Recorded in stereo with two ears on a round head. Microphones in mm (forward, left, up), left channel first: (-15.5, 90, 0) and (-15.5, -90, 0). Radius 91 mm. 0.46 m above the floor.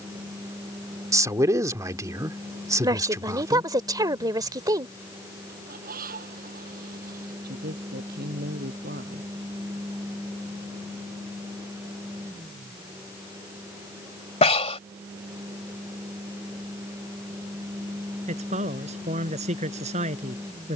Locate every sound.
1.1 s a man speaking: 15° right (ahead or behind)
2.8 s a woman speaking: 20° right (ahead or behind)
5.5 s a bird: 50° right (ahead or behind)
7.4 s a woman speaking: 45° right (ahead or behind)
14.4 s breathing: 30° left (ahead or behind)
18.3 s a man speaking: 35° right (ahead or behind)